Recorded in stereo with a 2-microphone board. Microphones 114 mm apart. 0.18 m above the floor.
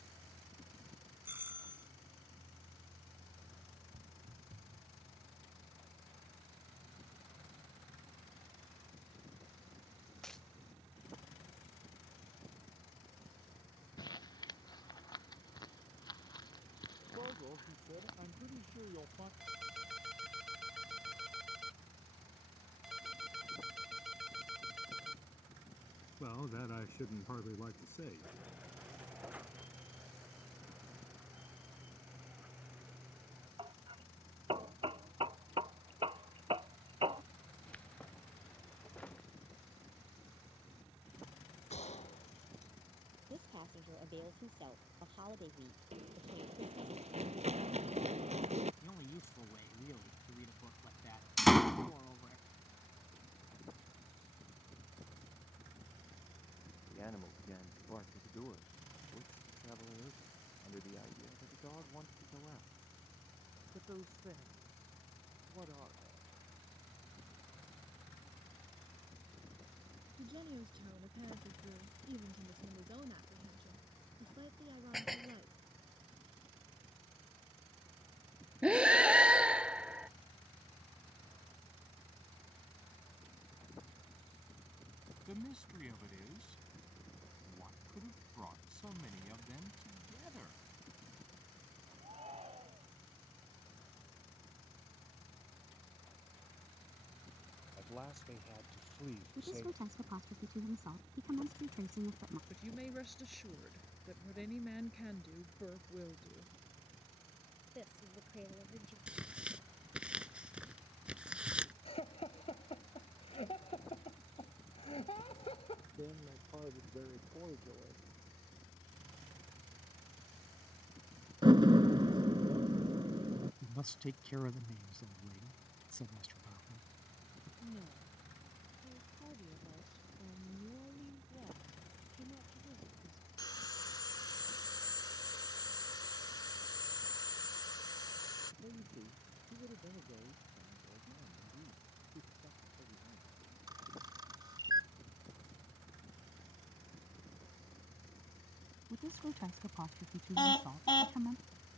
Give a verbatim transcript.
Fargo, he said, I'm pretty sure you'll find... Well, that I shouldn't hardly like to say. This passenger avails himself of holiday week between Christmas and New Year. The only useful way, really, to read a book like that is to pour over it. The animal began to bark at the door, which the traveler opened, under the idea that the dog wanted to go out. But those things, what are they? Eugenio's tone apparently grew, even to Miss Minda's own apprehension, to slightly ironically light. The mystery of it is, what could have brought so many of them together? At last they had to flee for safety. With this grotesque apostrophe to himself, he commenced retracing the footmarks. But you may rest assured that what any man can do, Burke will do. This was the cradle of Virginia. Then they parted very cordially. You must take care of the names, old lady, said Mister Marple. No. A party of us from New Orleans left came out to visit this. So you see, he would have been a very sad old man indeed to have suffered heavy loss. With this grotesque apostrophe to himself, he commenced.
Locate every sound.
1.2 s a doorbell: 20° right (ahead or behind)
3.9 s footsteps: 80° right
10.2 s a dropped coin: 5° left (ahead or behind)
14.0 s crumpling: 35° left (ahead or behind)
17.1 s a man speaking: 65° right (ahead or behind)
19.4 s a ringtone: centre (ahead or behind)
26.2 s a man speaking: 25° left (ahead or behind)
28.2 s a squeak: 10° right (ahead or behind)
33.6 s hammering: 50° right (ahead or behind)
37.7 s keys jangling: 10° left (ahead or behind)
41.7 s a gunshot: 75° left (ahead or behind)
43.3 s a woman speaking: 45° right (ahead or behind)
45.9 s running footsteps: 65° right (ahead or behind); by 48.7 s 70° right (ahead or behind)
48.8 s a man speaking: 25° left (ahead or behind)
51.4 s a door slam: centre (ahead or behind)
56.9 s a man speaking: 15° left (ahead or behind)
63.7 s a woman speaking: 25° right (ahead or behind)
70.2 s a woman speaking: 45° right (ahead or behind)
74.9 s dishes clattering: centre (ahead or behind)
78.6 s breathing: 10° right (ahead or behind)
85.3 s a man speaking: 10° right (ahead or behind)
92.0 s a shout: 65° right (ahead or behind)
97.8 s a man speaking: centre (ahead or behind)
99.4 s a woman speaking: 30° right (ahead or behind)
102.5 s a woman speaking: centre (ahead or behind)
107.8 s a woman speaking: 5° right (ahead or behind)
109.1 s tearing paper: 10° right (ahead or behind)
111.8 s laughter: 55° left (ahead or behind)
116.0 s a man speaking: 20° right (ahead or behind)
121.4 s a door slam: 40° right (ahead or behind)
123.6 s a man speaking: 10° left (ahead or behind)
127.6 s a woman speaking: 5° right (ahead or behind)
133.4 s sawing: 35° left (ahead or behind)
138.6 s a man speaking: 70° right (ahead or behind)
143.7 s a camera shutter: 35° right (ahead or behind)
148.9 s a woman speaking: 20° right (ahead or behind)
150.4 s a car horn: 40° left (ahead or behind)